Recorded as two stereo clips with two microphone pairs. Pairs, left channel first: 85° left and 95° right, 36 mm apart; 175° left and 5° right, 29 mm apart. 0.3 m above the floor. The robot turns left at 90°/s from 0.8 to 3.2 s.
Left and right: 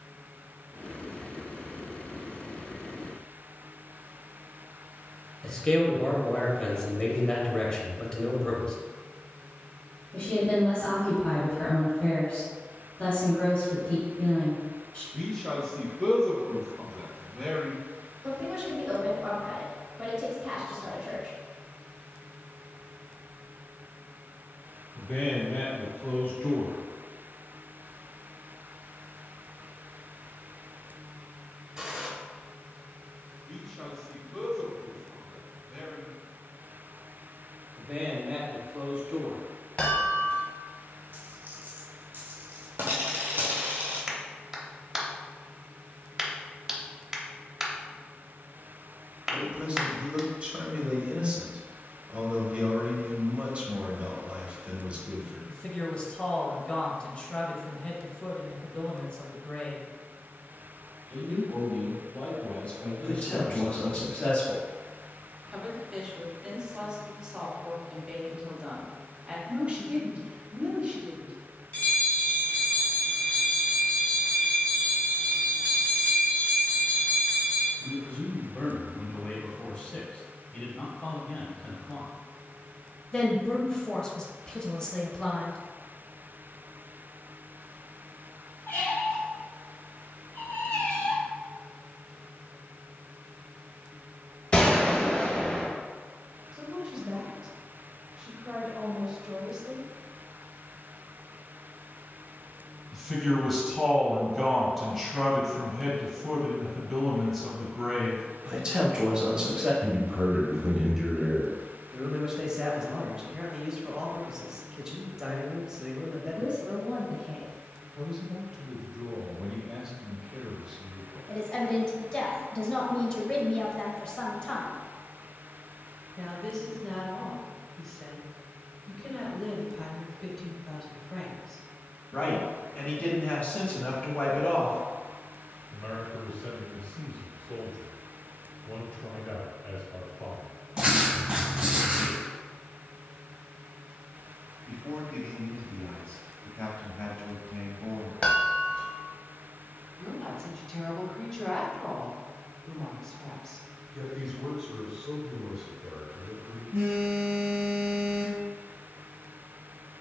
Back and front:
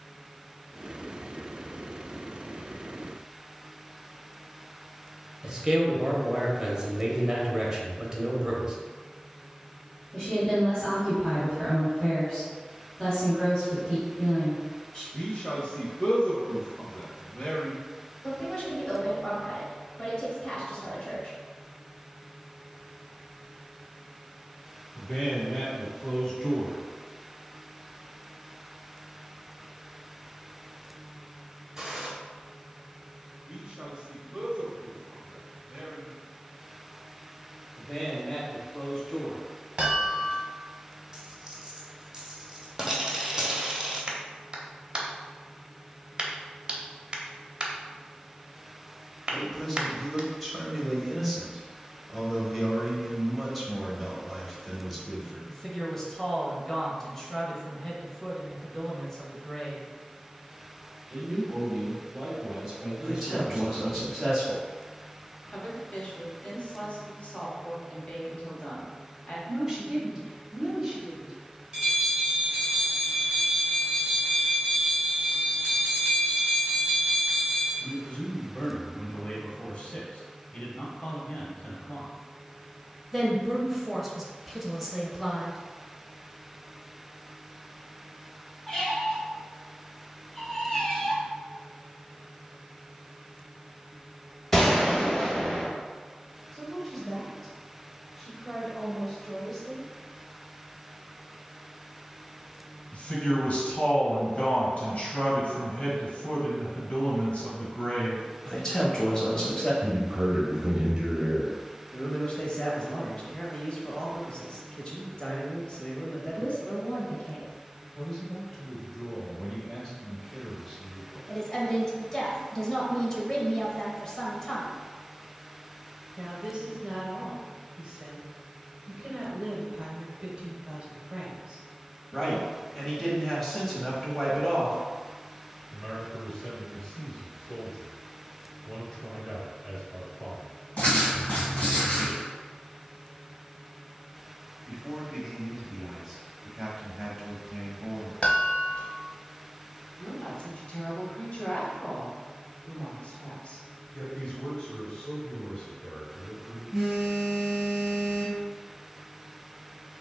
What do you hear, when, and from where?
5.4 s a man speaking: 35° left, 1.0 m
10.1 s a woman speaking: 105° left, 1.6 m
15.1 s a man speaking: 150° left, 1.0 m
18.2 s a woman speaking: 155° right, 1.7 m
24.9 s a man speaking: 100° left, 2.0 m
31.8 s a gunshot: 50° right, 1.0 m
33.5 s a man speaking: 5° left, 1.0 m
37.8 s a man speaking: 120° right, 1.2 m
39.8 s a chime: 35° left, 1.4 m
41.1 s a dropped coin: 85° right, 1.2 m
44.1 s a clap: 30° right, 0.7 m
49.3 s a man speaking: 100° right, 1.1 m
55.5 s a man speaking: 100° left, 1.0 m
61.1 s a man speaking: 55° left, 1.5 m
63.0 s a man speaking: 80° left, 1.7 m
65.5 s a woman speaking: 160° right, 1.5 m
69.5 s a woman speaking: 85° right, 1.1 m
71.7 s a bell: 60° left, 2.0 m
77.8 s a man speaking: 125° left, 1.4 m
83.1 s a woman speaking: 70° left, 0.9 m
88.7 s a squeak: 90° left, 1.7 m
94.5 s a gunshot: 100° left, 1.1 m
96.5 s a woman speaking: 100° right, 1.0 m
102.9 s a man speaking: 170° left, 1.6 m
108.5 s a man speaking: 135° right, 1.3 m
109.8 s a man speaking: 30° right, 1.1 m
111.9 s a man speaking: 160° right, 1.1 m
116.3 s a woman speaking: 145° right, 1.8 m
118.0 s a man speaking: 130° right, 1.1 m
121.3 s a woman speaking: 115° left, 1.0 m
126.2 s a woman speaking: 5° left, 1.2 m
132.1 s a man speaking: 90° left, 1.4 m
135.7 s a man speaking: 100° left, 1.9 m
140.8 s writing: 155° right, 1.9 m
144.7 s a man speaking: 70° left, 1.3 m
148.2 s a chime: 125° left, 0.8 m
150.0 s a woman speaking: 150° left, 1.2 m
153.9 s a man speaking: straight behind, 1.5 m
156.7 s a phone buzzing: 85° right, 1.6 m